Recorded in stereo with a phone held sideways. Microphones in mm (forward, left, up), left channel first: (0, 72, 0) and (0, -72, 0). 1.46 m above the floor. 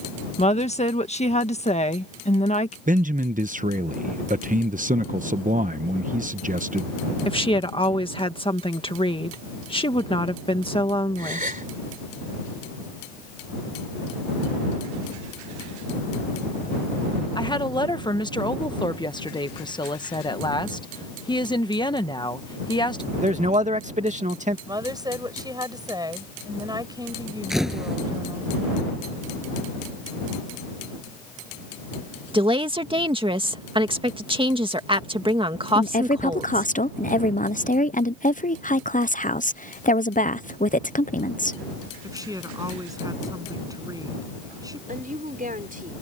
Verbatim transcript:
Mother said what she had to say, and then I... Benjamin Disraeli attained the cynical sublime when he suggested, if she had always had something to read, she would not have been so lonely. I had a letter from Mister Oglethorpe yesterday, Priscilla said at last. He is in Vienna now. He asked... There's no other expedition attempt... Mother said what she had to say, and then I came to you. Delays are dangerous. Unexpected changes are apt to bring on coughs and colds. In every public hostel, in every monastery, and in every high-class house, there was a bath with its accompaniments. If she had always had something to read. She... And you will guarantee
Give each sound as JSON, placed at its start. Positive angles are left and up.
{"t": 0.4, "sound": "a woman speaking", "side_deg": 55}
{"t": 2.9, "sound": "a man speaking", "side_deg": -70}
{"t": 7.2, "sound": "a woman speaking", "side_deg": 40}
{"t": 11.2, "sound": "a gasp", "side_deg": -80}
{"t": 17.4, "sound": "a woman speaking", "side_deg": 35}
{"t": 23.1, "sound": "a man speaking", "side_deg": -60}
{"t": 24.7, "sound": "a woman speaking", "side_deg": -30}
{"t": 27.5, "sound": "a camera shutter", "side_deg": 0}
{"t": 32.3, "sound": "a woman speaking", "side_deg": -40}
{"t": 35.8, "sound": "a woman speaking", "side_deg": 70}
{"t": 42.0, "sound": "a woman speaking", "side_deg": -25}
{"t": 44.9, "sound": "a woman speaking", "side_deg": -85}